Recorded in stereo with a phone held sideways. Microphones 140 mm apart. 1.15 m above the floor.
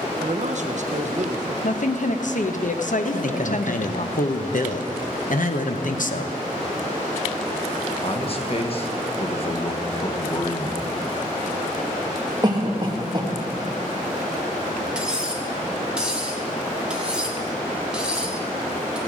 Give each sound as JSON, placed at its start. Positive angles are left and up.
{"t": 0.2, "sound": "a man speaking", "side_deg": -55, "distance_m": 1.1}
{"t": 1.6, "sound": "a woman speaking", "side_deg": 60, "distance_m": 0.8}
{"t": 3.0, "sound": "a man speaking", "side_deg": 70, "distance_m": 0.9}
{"t": 8.0, "sound": "a man speaking", "side_deg": 40, "distance_m": 1.3}
{"t": 12.4, "sound": "a cough", "side_deg": -30, "distance_m": 1.9}
{"t": 14.9, "sound": "cutlery clinking", "side_deg": -5, "distance_m": 1.5}